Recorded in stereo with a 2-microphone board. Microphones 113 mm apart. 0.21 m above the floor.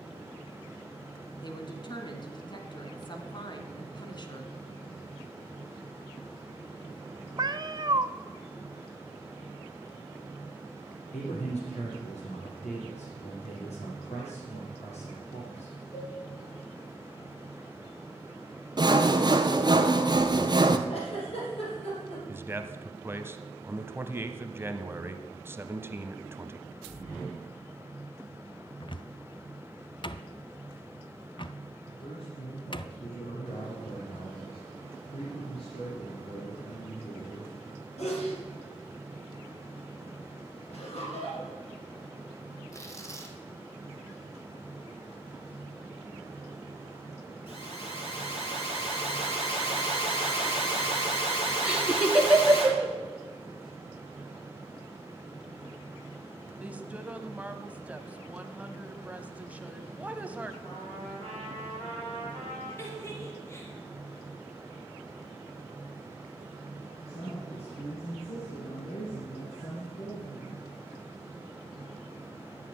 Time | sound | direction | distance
1.4 | a woman speaking | 40° left (ahead or behind) | 1.9 m
7.4 | a cat meowing | 40° right (ahead or behind) | 0.6 m
11.1 | a man speaking | 85° left | 8.5 m
15.9 | a cowbell | 75° left (ahead or behind) | 8 m
18.8 | sawing | 40° right (ahead or behind) | 1.0 m
20.9 | a giggle | 65° left (ahead or behind) | 6.5 m
22.3 | a man speaking | 20° right (ahead or behind) | 1.0 m
28.8 | a cupboard door | 45° left (ahead or behind) | 0.5 m
31.9 | a man speaking | 70° left (ahead or behind) | 4.5 m
38.0 | a sneeze | 75° left (ahead or behind) | 6 m
40.7 | laughter | 65° left (ahead or behind) | 7 m
42.7 | tearing paper | 25° left (ahead or behind) | 1.8 m
47.5 | an alarm | 55° left (ahead or behind) | 8 m
51.6 | laughter | 10° right (ahead or behind) | 1.1 m
56.6 | a woman speaking | 10° right (ahead or behind) | 1.0 m
60.6 | a trumpet | 75° left (ahead or behind) | 7.5 m
62.8 | a giggle | 25° left (ahead or behind) | 3.5 m
67.1 | a woman speaking | 70° left (ahead or behind) | 3.5 m